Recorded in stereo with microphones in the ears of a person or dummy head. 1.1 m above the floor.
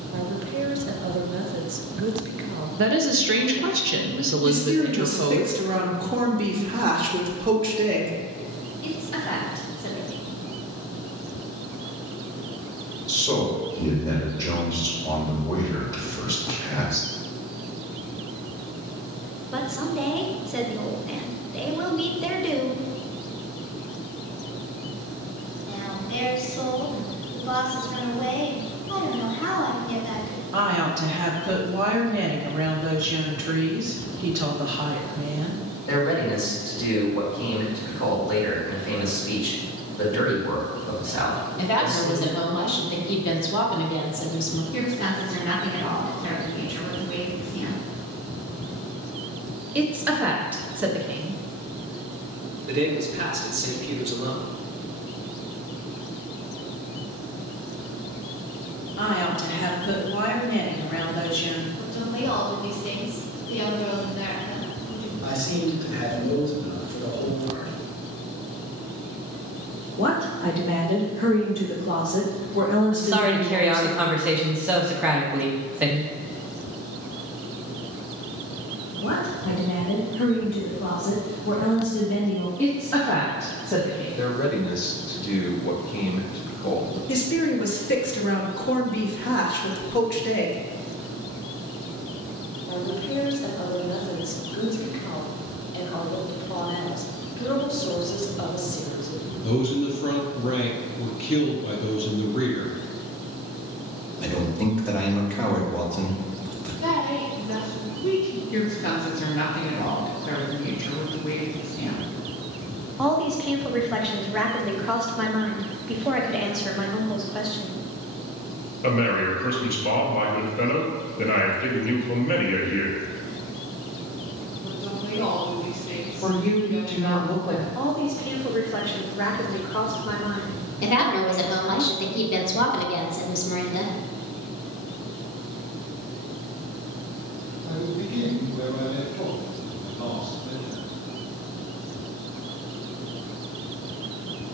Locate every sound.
0.1 s a woman speaking: 55° right (ahead or behind), 0.7 m
2.8 s a woman speaking: 60° right (ahead or behind), 0.6 m
4.5 s a woman speaking: 25° right (ahead or behind), 0.6 m
8.8 s a woman speaking: 25° left (ahead or behind), 1.2 m
13.1 s a man speaking: 15° left (ahead or behind), 1.4 m
19.5 s a woman speaking: 5° right (ahead or behind), 0.6 m
25.7 s a woman speaking: 25° left (ahead or behind), 1.4 m
30.5 s a woman speaking: 20° right (ahead or behind), 0.8 m
35.9 s a man speaking: 60° left (ahead or behind), 2.0 m
41.6 s a woman speaking: 65° left (ahead or behind), 1.2 m
44.7 s a woman speaking: 55° left (ahead or behind), 1.6 m
49.8 s a woman speaking: 10° right (ahead or behind), 0.6 m
52.7 s a man speaking: 35° right (ahead or behind), 0.9 m
59.0 s a woman speaking: 50° left (ahead or behind), 1.3 m
61.8 s a woman speaking: 35° left (ahead or behind), 0.7 m
65.2 s a man speaking: 65° left (ahead or behind), 1.8 m
70.0 s a woman speaking: 45° left (ahead or behind), 1.7 m
72.9 s a man speaking: 10° right (ahead or behind), 0.7 m
79.0 s a woman speaking: 65° left (ahead or behind), 0.8 m
82.6 s a woman speaking: 10° left (ahead or behind), 1.0 m
84.2 s a man speaking: 50° left (ahead or behind), 1.2 m
87.1 s a woman speaking: 50° left (ahead or behind), 0.8 m
92.7 s a woman speaking: 65° left (ahead or behind), 1.3 m
99.4 s a man speaking: 30° left (ahead or behind), 0.6 m
104.2 s a man speaking: 5° left (ahead or behind), 0.9 m
106.8 s a woman speaking: 80° left, 1.4 m
108.5 s a woman speaking: 50° left (ahead or behind), 0.7 m
113.0 s a woman speaking: 5° right (ahead or behind), 0.8 m
118.8 s a man speaking: 45° left (ahead or behind), 0.9 m
124.6 s a woman speaking: 15° left (ahead or behind), 0.9 m
126.2 s a woman speaking: 45° left (ahead or behind), 1.3 m
127.8 s a woman speaking: 15° left (ahead or behind), 1.1 m
130.8 s a woman speaking: 45° left (ahead or behind), 0.8 m
137.6 s a man speaking: 15° left (ahead or behind), 1.5 m